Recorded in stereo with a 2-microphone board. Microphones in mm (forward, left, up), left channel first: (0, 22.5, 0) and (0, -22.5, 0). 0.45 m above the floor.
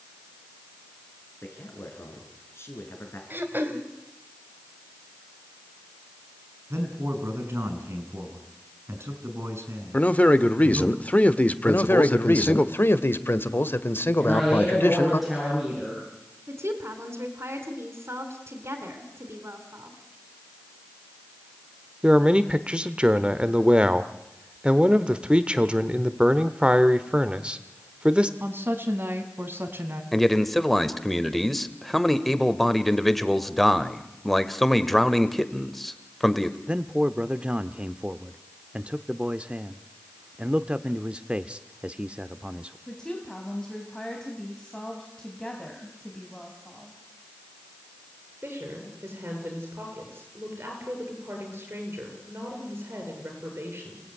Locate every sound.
1.4 s a man speaking: 70° left (ahead or behind), 5.5 m
3.3 s throat clearing: 45° right (ahead or behind), 2.5 m
6.7 s a man speaking: 70° right (ahead or behind), 5.5 m
9.9 s a man speaking: 35° left (ahead or behind), 1.3 m
11.7 s a man speaking: 55° left (ahead or behind), 1.3 m
14.2 s a woman speaking: centre (ahead or behind), 7.5 m
16.5 s a woman speaking: 75° right (ahead or behind), 3.5 m
22.0 s a man speaking: 20° right (ahead or behind), 1.0 m
28.4 s a woman speaking: 50° right (ahead or behind), 3 m
30.1 s a man speaking: 5° left (ahead or behind), 1.6 m
36.7 s a man speaking: 25° right (ahead or behind), 0.8 m
42.9 s a woman speaking: 15° left (ahead or behind), 3.5 m
48.4 s a woman speaking: 55° right (ahead or behind), 9 m